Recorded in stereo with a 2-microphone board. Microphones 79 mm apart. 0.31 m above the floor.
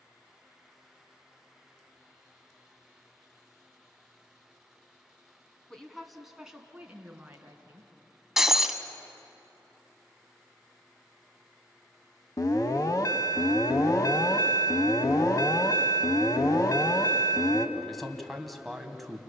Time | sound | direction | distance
5.7 | a woman speaking | 10° left (ahead or behind) | 2 m
8.4 | breaking glass | 5° right (ahead or behind) | 1.3 m
12.4 | an alarm | 55° left (ahead or behind) | 1.3 m
17.8 | a man speaking | centre (ahead or behind) | 2.5 m